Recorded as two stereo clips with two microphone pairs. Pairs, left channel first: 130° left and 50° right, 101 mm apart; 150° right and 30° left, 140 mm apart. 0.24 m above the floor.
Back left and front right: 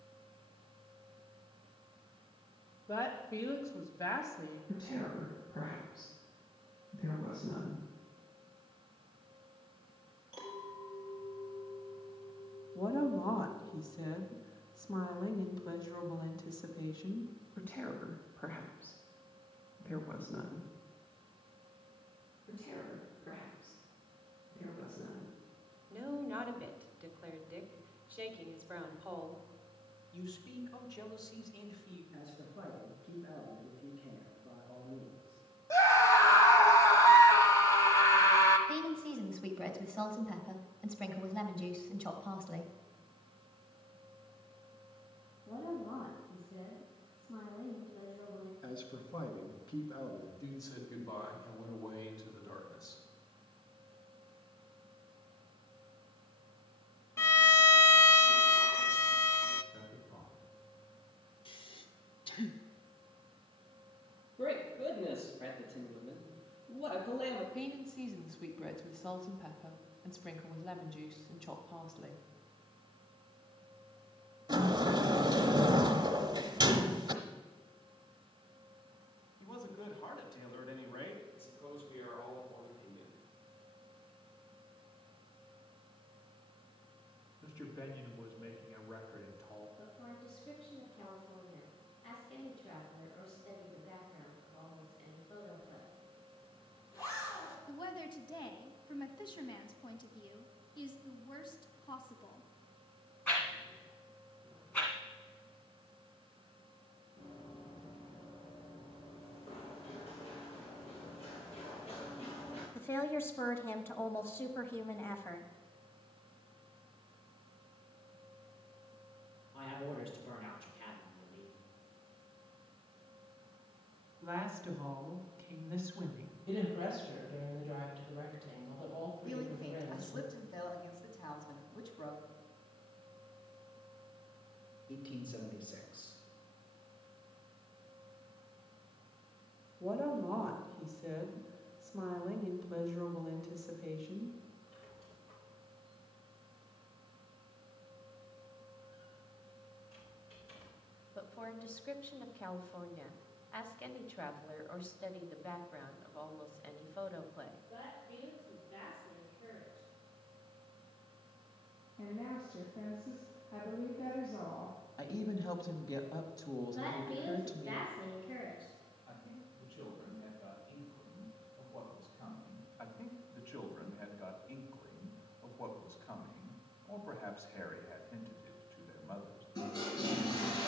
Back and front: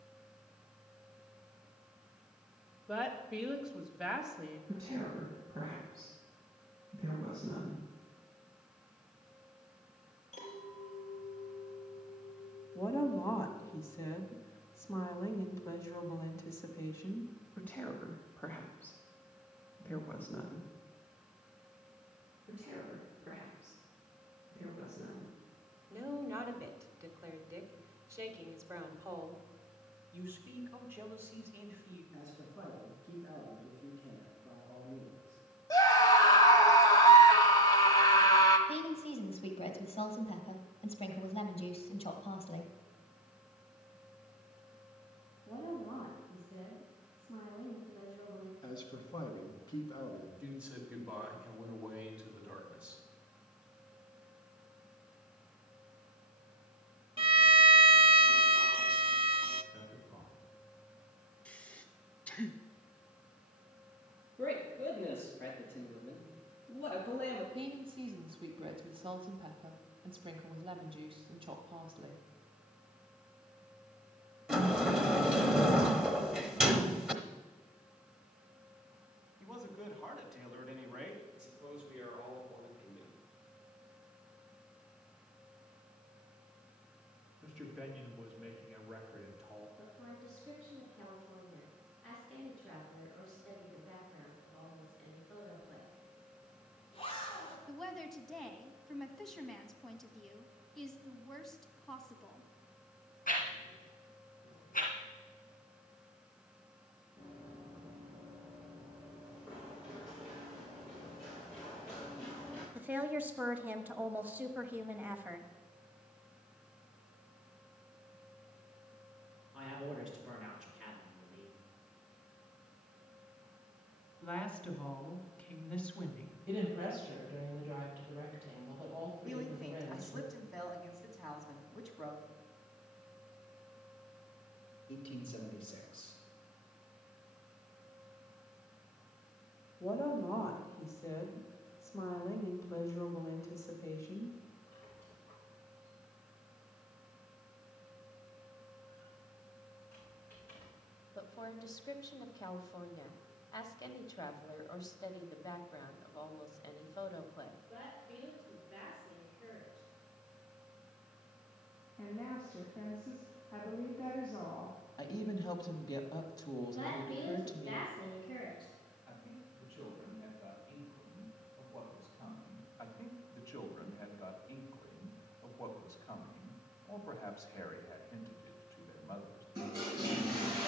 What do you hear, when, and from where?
2.9 s a woman speaking: 110° left, 1.3 m
4.7 s a woman speaking: 90° left, 3.5 m
10.3 s a clink: 175° left, 4 m
12.8 s a woman speaking: 145° left, 1.5 m
17.6 s a woman speaking: 150° left, 1.2 m
22.5 s a woman speaking: 110° left, 3.5 m
25.9 s a woman speaking: straight ahead, 1.2 m
30.1 s a man speaking: 95° left, 1.8 m
32.1 s a man speaking: 135° left, 3.5 m
35.7 s a scream: 160° left, 1.6 m
38.7 s a woman speaking: 155° right, 1.6 m
45.5 s a woman speaking: 145° left, 2.5 m
48.6 s a man speaking: 150° left, 1.9 m
50.4 s a man speaking: 105° left, 2.0 m
57.2 s a violin: 70° left, 0.5 m
59.7 s a man speaking: 100° left, 3.5 m
61.5 s breathing: 125° left, 0.8 m
64.4 s a man speaking: 130° left, 5 m
67.5 s a woman speaking: 50° left, 1.3 m
74.5 s a sliding door: 55° right, 0.9 m
79.4 s a man speaking: 115° left, 2 m
81.3 s a man speaking: 110° left, 5 m
87.4 s a man speaking: 110° left, 1.7 m
89.8 s a woman speaking: 120° left, 3.5 m
95.6 s a zipper: 170° left, 2.5 m
97.7 s a woman speaking: 120° left, 1.5 m
103.3 s a whoosh: 160° right, 2.5 m
107.2 s running footsteps: 90° left, 5.5 m; by 112.7 s 125° left, 7.5 m
112.8 s a woman speaking: 95° left, 1.1 m
119.5 s a man speaking: 115° left, 3 m
124.2 s a woman speaking: 80° right, 1.4 m
126.5 s a woman speaking: 105° left, 6.5 m
129.2 s a man speaking: 115° left, 2.5 m
134.9 s a man speaking: 160° left, 3 m
139.8 s a woman speaking: 140° right, 1.5 m
144.7 s a squeak: 130° left, 5.5 m
151.2 s a woman speaking: straight behind, 1.0 m
157.7 s a woman speaking: 115° left, 4.5 m
162.0 s a woman speaking: 130° left, 2.5 m
165.0 s a woman speaking: 155° left, 1.5 m
166.7 s a woman speaking: 155° left, 3 m
169.1 s a man speaking: 100° left, 4.5 m
172.8 s a man speaking: 160° left, 1.6 m
179.6 s a toilet flushing: 90° left, 4.5 m